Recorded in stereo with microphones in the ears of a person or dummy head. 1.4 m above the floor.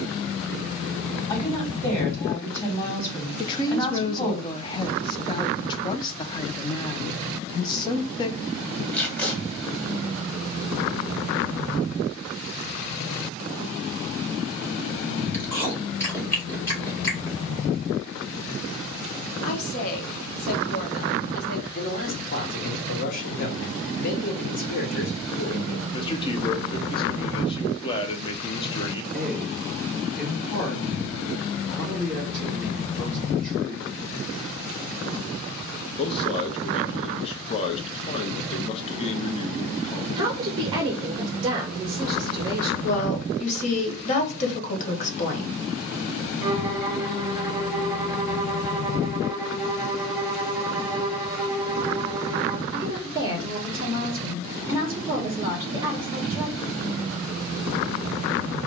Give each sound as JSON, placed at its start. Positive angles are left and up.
{"t": 1.3, "sound": "a woman speaking", "side_deg": 10, "distance_m": 3.0}
{"t": 3.4, "sound": "a woman speaking", "side_deg": 25, "distance_m": 0.6}
{"t": 8.9, "sound": "tape being pulled", "side_deg": 10, "distance_m": 1.5}
{"t": 15.3, "sound": "chewing", "side_deg": 15, "distance_m": 2.0}
{"t": 19.4, "sound": "a woman speaking", "side_deg": 45, "distance_m": 1.0}
{"t": 21.8, "sound": "a man speaking", "side_deg": 45, "distance_m": 1.5}
{"t": 25.9, "sound": "a man speaking", "side_deg": 25, "distance_m": 0.6}
{"t": 29.1, "sound": "a man speaking", "side_deg": 5, "distance_m": 2.5}
{"t": 36.0, "sound": "a man speaking", "side_deg": 30, "distance_m": 0.9}
{"t": 40.2, "sound": "a woman speaking", "side_deg": -30, "distance_m": 0.7}
{"t": 42.8, "sound": "a woman speaking", "side_deg": 40, "distance_m": 1.5}
{"t": 46.4, "sound": "a violin", "side_deg": -10, "distance_m": 1.0}
{"t": 52.7, "sound": "a woman speaking", "side_deg": -20, "distance_m": 2.5}